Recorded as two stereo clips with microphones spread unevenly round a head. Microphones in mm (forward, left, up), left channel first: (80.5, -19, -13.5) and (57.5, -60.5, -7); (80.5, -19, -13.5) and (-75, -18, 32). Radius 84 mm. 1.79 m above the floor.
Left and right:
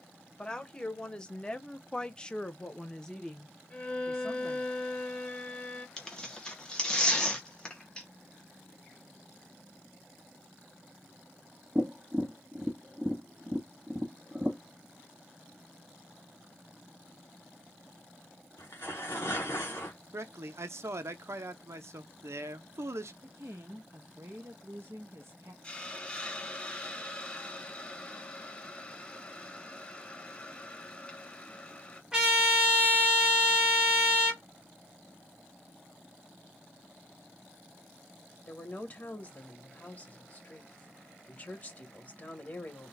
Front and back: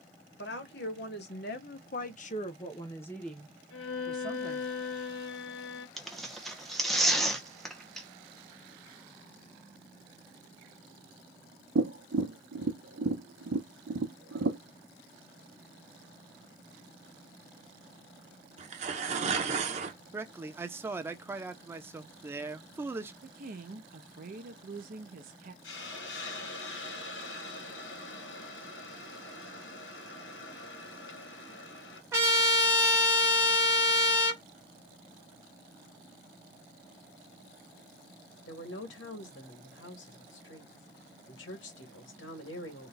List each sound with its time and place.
0.4 s a woman speaking: 15° right, 1.5 m; by 4.7 s 160° left, 1.1 m
3.7 s a violin: 5° right, 2.5 m
6.0 s tearing paper: 130° left, 0.8 m
11.8 s tapping: 175° left, 0.8 m
18.6 s tearing paper: 130° left, 0.7 m
20.1 s a man speaking: 110° right, 0.8 m
23.2 s a woman speaking: 165° right, 0.9 m
25.6 s a hiss: 5° right, 2 m
32.1 s a trumpet: 175° right, 1.5 m
38.5 s a woman speaking: 5° left, 2.5 m